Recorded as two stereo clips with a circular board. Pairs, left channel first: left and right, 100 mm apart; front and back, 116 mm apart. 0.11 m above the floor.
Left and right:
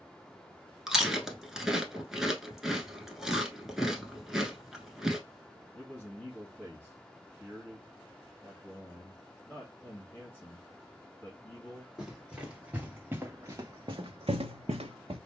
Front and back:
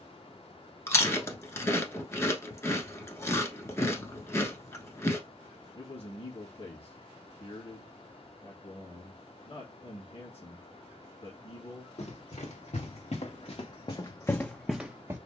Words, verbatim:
It was an evil face, bearded, aquiline, not unhandsome, but evil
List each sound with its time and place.
0.9 s chewing: 10° right, 1.0 m
5.8 s a man speaking: 20° left, 1.9 m
12.0 s running footsteps: 10° right, 1.8 m; by 15.2 s 115° right, 0.8 m